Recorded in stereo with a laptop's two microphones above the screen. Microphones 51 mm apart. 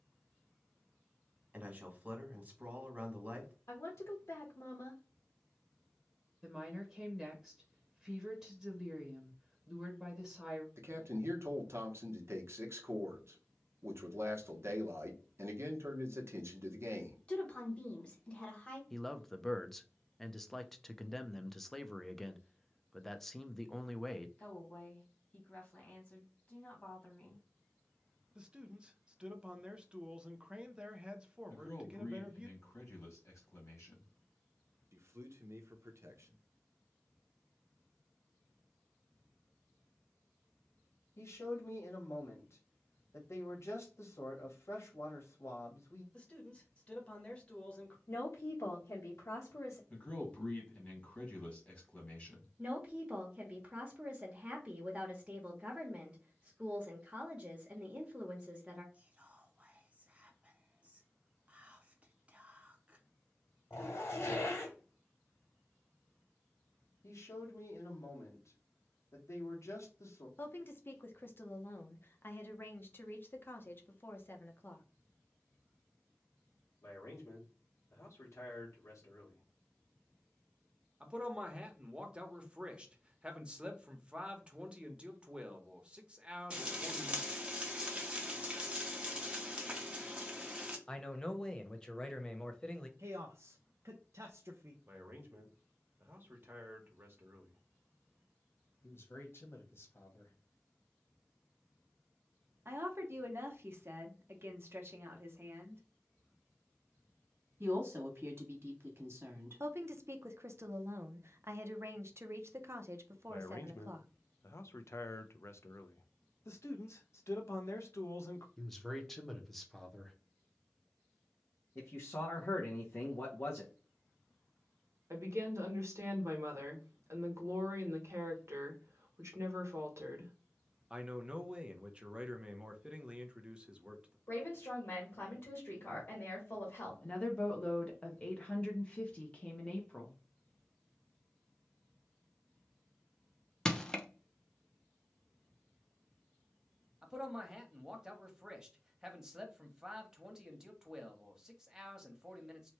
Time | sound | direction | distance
1.5 | a man speaking | 30° right (ahead or behind) | 1.4 m
3.7 | a woman speaking | 70° left (ahead or behind) | 0.9 m
6.4 | a woman speaking | 5° right (ahead or behind) | 0.9 m
10.8 | a man speaking | 55° right (ahead or behind) | 1.0 m
17.3 | a woman speaking | 20° left (ahead or behind) | 0.9 m
18.9 | a man speaking | 5° left (ahead or behind) | 0.5 m
24.4 | a woman speaking | 30° left (ahead or behind) | 1.6 m
28.4 | a man speaking | 20° right (ahead or behind) | 0.6 m
31.5 | a man speaking | 65° left (ahead or behind) | 1.7 m
34.9 | a man speaking | 65° right (ahead or behind) | 0.7 m
41.2 | a man speaking | 60° left (ahead or behind) | 1.2 m
46.1 | a man speaking | 25° left (ahead or behind) | 1.1 m
48.1 | a woman speaking | 80° left | 1.2 m
49.9 | a man speaking | 30° left (ahead or behind) | 1.6 m
52.6 | a woman speaking | 20° right (ahead or behind) | 1.0 m
58.9 | whispering | 25° right (ahead or behind) | 0.7 m
63.7 | a zipper | 65° left (ahead or behind) | 1.5 m
67.0 | a man speaking | 70° left (ahead or behind) | 1.2 m
70.4 | a woman speaking | 45° left (ahead or behind) | 0.8 m
76.8 | a man speaking | 65° left (ahead or behind) | 1.2 m
81.0 | a man speaking | 20° right (ahead or behind) | 1.1 m
86.5 | frying | 20° right (ahead or behind) | 1.0 m
90.9 | a man speaking | 15° left (ahead or behind) | 0.9 m
93.0 | a man speaking | 75° right (ahead or behind) | 0.6 m
94.8 | a man speaking | 45° right (ahead or behind) | 1.1 m
98.8 | a man speaking | 55° left (ahead or behind) | 1.3 m
102.7 | a woman speaking | 50° right (ahead or behind) | 1.1 m
107.6 | a woman speaking | 50° right (ahead or behind) | 1.3 m
109.6 | a woman speaking | 60° right (ahead or behind) | 0.6 m
113.3 | a man speaking | 60° left (ahead or behind) | 0.5 m
116.5 | a man speaking | 65° left (ahead or behind) | 0.7 m
118.6 | a man speaking | 5° left (ahead or behind) | 0.7 m
121.8 | a man speaking | 50° left (ahead or behind) | 0.7 m
125.1 | a woman speaking | 65° right (ahead or behind) | 1.2 m
130.9 | a man speaking | 20° right (ahead or behind) | 0.7 m
134.3 | a woman speaking | 45° left (ahead or behind) | 1.4 m
137.0 | a woman speaking | 25° left (ahead or behind) | 0.6 m
143.7 | crushing | 15° left (ahead or behind) | 0.7 m
147.0 | a man speaking | 10° right (ahead or behind) | 1.2 m